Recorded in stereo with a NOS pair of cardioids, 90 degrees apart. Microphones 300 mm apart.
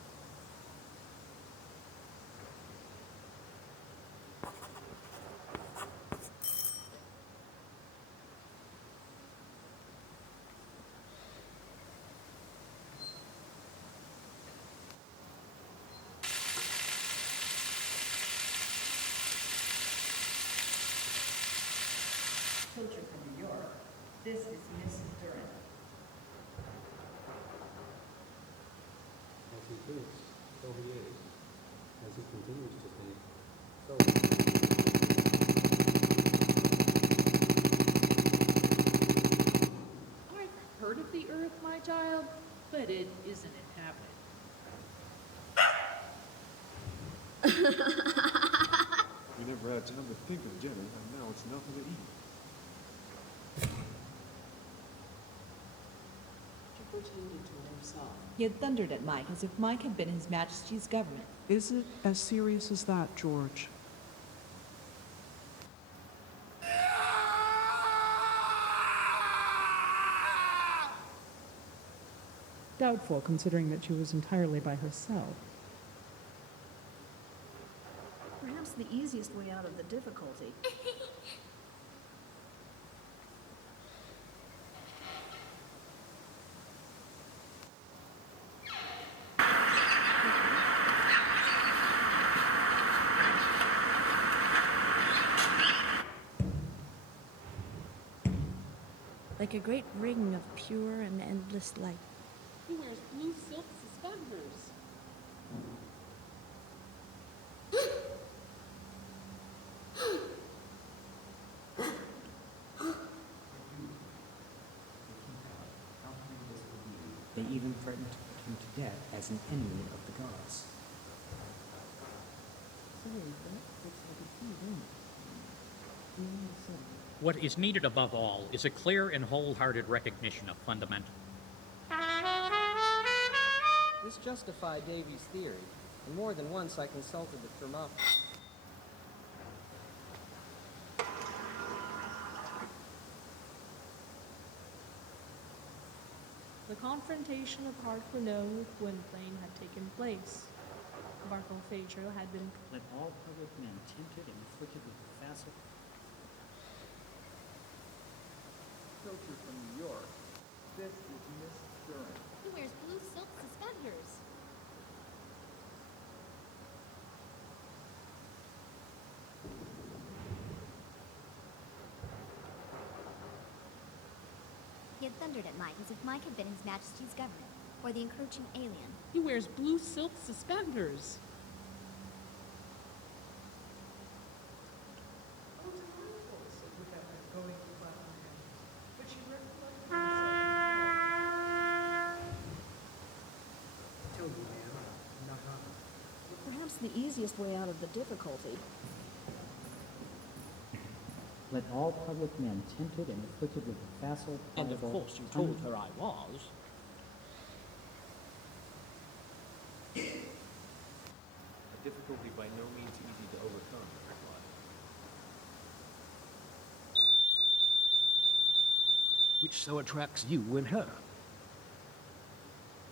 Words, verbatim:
Poacher from New York. This is Missus Durant. As he thinks, so he is, as he continues to think, so he is. I've heard of the Earth, my child, but it isn't inhabited. We never had time to think of dinner, and now it's nothing to eat. Pretended to himself. He had thundered at Mike as if Mike had been His Majesty's government. Is it as serious as that, George? Doubtful, considering that she was entirely by herself. Perhaps the easiest way out of the difficulty. Like a great ring of pure and endless light. He wears blue silk suspenders. They even threatened to put him to death as an enemy of the gods. What is needed above all is a clear and wholehearted recognition of fundamental. This justified Davy's theory, and more than once I consulted the thermometer. The confrontation of Harquelot with Gwynplaine had taken place. Barkilphedro had been... Let all public men tempted and afflicted with the facile... Poacher from New York. This is Miss Durant. He wears blue silk suspenders. He had thundered at Mike as if Mike had been His Majesty's government, or the encroaching alien. He wears blue silk suspenders. Oh, delightful, said Rebecca, going to clap her hands. But she recollected herself. Tell me, ma'am, not on. Perhaps the easiest way out of the difficulty. Let all public men tempted and afflicted with the facile... And of course you told her I was. A difficulty by no means easy to overcome, I replied. Which so attracts you and her?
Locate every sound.
4.4 s writing: 5° left, 0.7 m
6.4 s a doorbell: 50° left, 2.5 m
12.9 s a squeak: 50° left, 8 m
16.2 s frying: 5° left, 2.5 m
22.8 s a woman speaking: 30° right, 8.5 m
29.5 s a man speaking: 15° right, 3 m
34.0 s a drill: 35° right, 0.7 m
40.3 s a woman speaking: 30° right, 2.5 m
45.6 s a dog barking: 60° left, 2.5 m
47.4 s laughter: 50° right, 0.6 m
49.4 s a man speaking: 20° left, 2.0 m
53.6 s tearing paper: 40° right, 4 m
56.8 s a woman speaking: 25° left, 4.5 m
58.4 s a woman speaking: 20° right, 1.6 m
61.5 s a woman speaking: 70° left, 0.5 m
66.6 s a scream: 70° right, 1.9 m
72.8 s a woman speaking: 30° right, 0.6 m
78.4 s a woman speaking: 50° right, 1.6 m
80.6 s a giggle: 55° left, 2.0 m
84.7 s a squeak: 60° left, 6 m
89.4 s a bird: 50° right, 1.0 m
96.4 s a thud: 10° left, 5.5 m
99.4 s a woman speaking: 35° right, 0.5 m
102.7 s a woman speaking: 15° right, 2 m
105.5 s a whoosh: 20° left, 5 m
107.7 s a gasp: 15° left, 3.5 m
113.5 s a man speaking: straight ahead, 9 m
115.1 s a man speaking: 15° left, 9.5 m
117.3 s a man speaking: 20° right, 1.6 m
122.9 s a man speaking: 40° left, 1.2 m
127.2 s a man speaking: 40° left, 0.6 m
131.9 s a trumpet: straight ahead, 2 m
134.0 s a man speaking: 15° left, 1.5 m
138.0 s cutlery clinking: 60° left, 0.7 m
141.0 s a sliding door: 70° right, 1.2 m
146.7 s a woman speaking: 40° right, 1.0 m
152.7 s a man speaking: 50° left, 1.6 m
159.0 s a woman speaking: 10° left, 1.9 m
162.4 s a woman speaking: 70° left, 1.2 m
169.4 s a splash: 15° left, 1.3 m
175.0 s a woman speaking: 60° left, 0.9 m
179.1 s a woman speaking: 40° left, 0.6 m
185.6 s a woman speaking: 40° right, 7 m
189.9 s a trumpet: 40° right, 1.9 m
194.1 s a man speaking: 45° left, 3.5 m
196.4 s a woman speaking: 15° left, 1.0 m
198.8 s footsteps: 65° right, 7.5 m
201.5 s a man speaking: 15° left, 1.3 m
204.6 s a man speaking: 20° left, 0.9 m
209.9 s a gasp: 60° left, 9.5 m
211.7 s a man speaking: 65° right, 2.0 m
216.9 s a fire alarm: 5° left, 4.5 m
219.4 s a man speaking: 5° right, 0.5 m